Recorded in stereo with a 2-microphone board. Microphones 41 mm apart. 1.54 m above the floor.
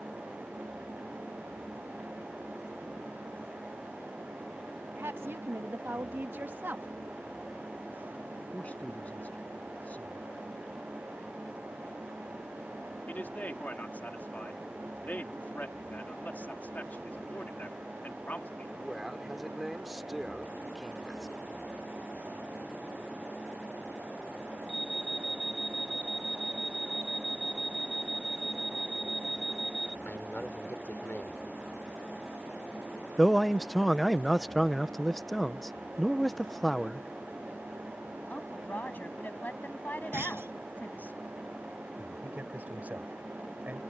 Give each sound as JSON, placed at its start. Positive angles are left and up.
{"t": 5.0, "sound": "a woman speaking", "side_deg": -75}
{"t": 8.5, "sound": "a man speaking", "side_deg": 35}
{"t": 13.1, "sound": "a man speaking", "side_deg": 45}
{"t": 18.8, "sound": "a man speaking", "side_deg": -5}
{"t": 24.7, "sound": "an alarm", "side_deg": 30}
{"t": 30.1, "sound": "a man speaking", "side_deg": 50}
{"t": 33.2, "sound": "a man speaking", "side_deg": 5}
{"t": 38.3, "sound": "a woman speaking", "side_deg": 45}
{"t": 40.1, "sound": "a clunk", "side_deg": -65}
{"t": 42.0, "sound": "a man speaking", "side_deg": -45}